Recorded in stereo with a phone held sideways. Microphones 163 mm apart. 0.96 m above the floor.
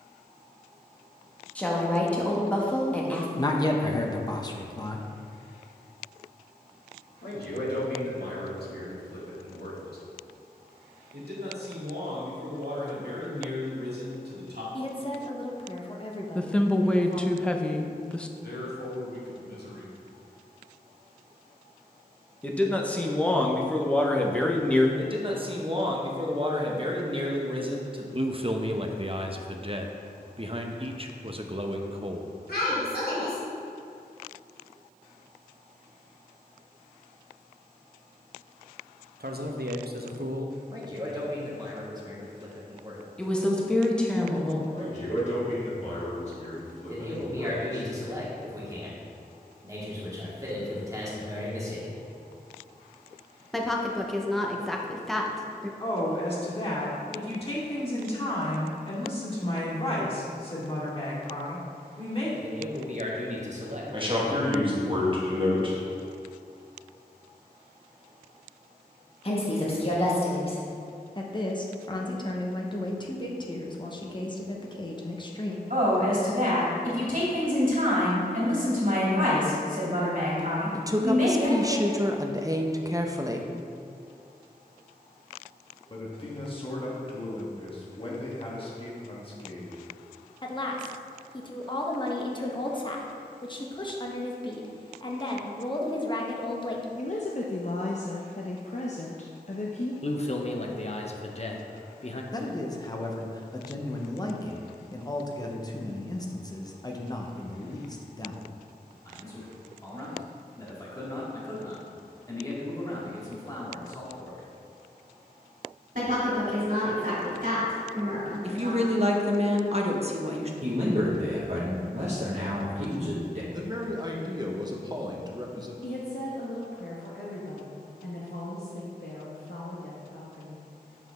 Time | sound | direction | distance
1.6 | a woman speaking | 10° left (ahead or behind) | 1.2 m
3.4 | a man speaking | 25° left (ahead or behind) | 0.6 m
7.2 | a man speaking | 75° left (ahead or behind) | 2 m
11.1 | a man speaking | 80° right | 1.8 m
14.7 | a woman speaking | 35° left (ahead or behind) | 0.9 m
16.4 | a woman speaking | 5° left (ahead or behind) | 0.5 m
18.4 | a man speaking | 85° left | 2 m
22.4 | a man speaking | 10° left (ahead or behind) | 0.7 m
25.0 | a man speaking | 35° right (ahead or behind) | 1.0 m
28.1 | a man speaking | 35° right (ahead or behind) | 0.6 m
32.5 | a woman speaking | 65° left (ahead or behind) | 2.5 m
39.2 | a man speaking | 70° right (ahead or behind) | 0.7 m
40.7 | a man speaking | 25° right (ahead or behind) | 1.0 m
43.2 | a woman speaking | 5° left (ahead or behind) | 1.1 m
44.7 | a man speaking | 45° left (ahead or behind) | 2.5 m
46.9 | a man speaking | 20° right (ahead or behind) | 1.8 m
53.5 | a woman speaking | centre (ahead or behind) | 0.7 m
55.8 | a woman speaking | 35° left (ahead or behind) | 2 m
62.4 | a man speaking | 45° right (ahead or behind) | 1.1 m
63.9 | a man speaking | 30° right (ahead or behind) | 1.3 m
69.2 | a woman speaking | 35° left (ahead or behind) | 1.4 m
71.2 | a woman speaking | 30° left (ahead or behind) | 0.8 m
75.7 | a woman speaking | 55° right (ahead or behind) | 2.5 m
80.7 | a woman speaking | 20° right (ahead or behind) | 0.6 m
85.9 | a man speaking | 35° left (ahead or behind) | 1.4 m
90.4 | a woman speaking | 30° left (ahead or behind) | 0.9 m
97.0 | a woman speaking | 45° left (ahead or behind) | 0.5 m
100.0 | a man speaking | 40° left (ahead or behind) | 0.7 m
102.3 | a man speaking | 25° left (ahead or behind) | 0.7 m
109.0 | a man speaking | 20° left (ahead or behind) | 1.7 m
116.0 | a woman speaking | 60° right (ahead or behind) | 2.5 m
118.4 | a woman speaking | 40° right (ahead or behind) | 0.8 m
120.6 | a man speaking | 45° right (ahead or behind) | 1.1 m
123.5 | a man speaking | 25° right (ahead or behind) | 0.8 m
125.8 | a woman speaking | 70° left (ahead or behind) | 0.9 m